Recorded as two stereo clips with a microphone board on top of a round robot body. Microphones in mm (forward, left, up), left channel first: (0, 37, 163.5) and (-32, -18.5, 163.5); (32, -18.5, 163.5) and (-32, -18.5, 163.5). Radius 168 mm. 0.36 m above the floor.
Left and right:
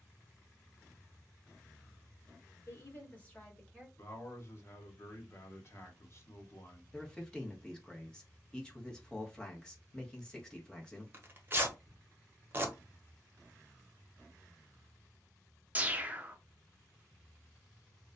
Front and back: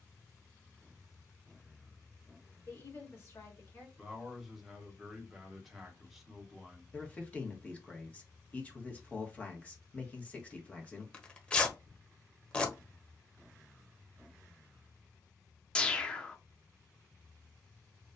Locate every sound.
2.7 s a woman speaking: 30° left, 1.7 m; by 3.9 s 15° right, 1.7 m
4.0 s a man speaking: 95° left, 1.2 m
6.9 s a man speaking: straight ahead, 1.2 m
11.1 s tearing paper: 70° right, 0.9 m
15.8 s a whoosh: 65° right, 0.8 m